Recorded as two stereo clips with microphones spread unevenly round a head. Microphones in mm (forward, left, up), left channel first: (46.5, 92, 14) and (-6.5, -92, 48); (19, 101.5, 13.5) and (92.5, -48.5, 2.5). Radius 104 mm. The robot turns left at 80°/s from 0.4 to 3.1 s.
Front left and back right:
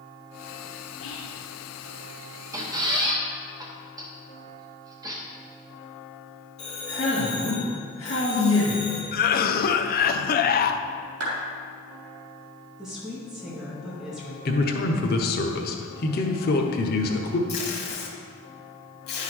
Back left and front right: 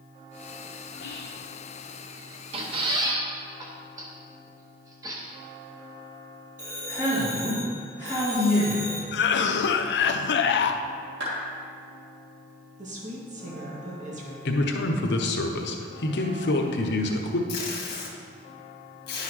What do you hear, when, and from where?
1.0 s whispering: 105° left, 0.6 m; by 1.5 s 70° left, 0.6 m
2.5 s a squeak: 75° right, 0.8 m; by 5.2 s 120° right, 0.8 m
6.6 s a man speaking: 15° left, 3 m
9.1 s a cough: 110° left, 0.5 m
11.2 s a clap: 105° right, 3 m
12.8 s a woman speaking: 20° right, 2 m
14.4 s a man speaking: 120° left, 0.8 m
17.5 s tape being pulled: 115° left, 1.4 m